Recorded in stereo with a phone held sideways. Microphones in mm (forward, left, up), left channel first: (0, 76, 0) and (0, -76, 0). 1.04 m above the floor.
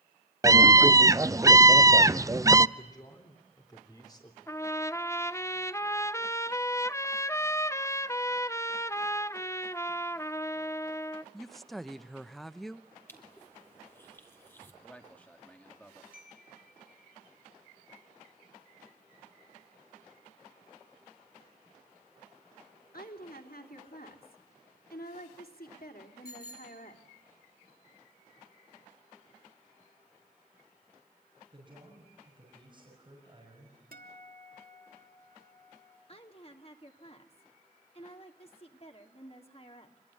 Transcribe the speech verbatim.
You've studied her, have you? Rifle shot ringing above us. I'm to have half your class, and I like this seat better than those higher up. The dawn, the piece of curved iron. I'm to have half your class, and I like this seat better than those higher up.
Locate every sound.
0.4 s a scream: 20° right (ahead or behind), 0.6 m
2.8 s a man speaking: 25° left (ahead or behind), 3.5 m
4.5 s a trumpet: 20° left (ahead or behind), 0.6 m
11.3 s a woman speaking: centre (ahead or behind), 0.6 m
13.1 s crushing: 15° left (ahead or behind), 3 m
14.8 s a man speaking: 10° left (ahead or behind), 2 m
16.1 s a chime: 75° left (ahead or behind), 1.7 m
22.9 s a woman speaking: 80° left, 3 m
26.2 s a bicycle bell: 90° left, 8 m
31.5 s a man speaking: 30° right (ahead or behind), 6.5 m
33.9 s a guitar: 75° right (ahead or behind), 2 m
36.1 s a woman speaking: 40° left (ahead or behind), 2.5 m